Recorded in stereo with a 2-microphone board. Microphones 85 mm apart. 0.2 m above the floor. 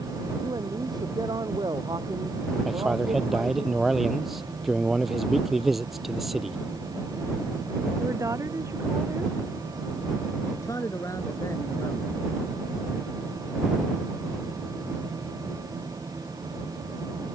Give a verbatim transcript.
You and me should get on well, Hawkins. My father had died at New Orleans during one of his weekly visits to the city. Your daughter, did you call her? Trotted around the bend, you know.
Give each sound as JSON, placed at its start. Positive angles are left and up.
{"t": 0.4, "sound": "a man speaking", "side_deg": -55}
{"t": 2.6, "sound": "a man speaking", "side_deg": 0}
{"t": 8.0, "sound": "a woman speaking", "side_deg": -40}
{"t": 10.5, "sound": "a man speaking", "side_deg": 40}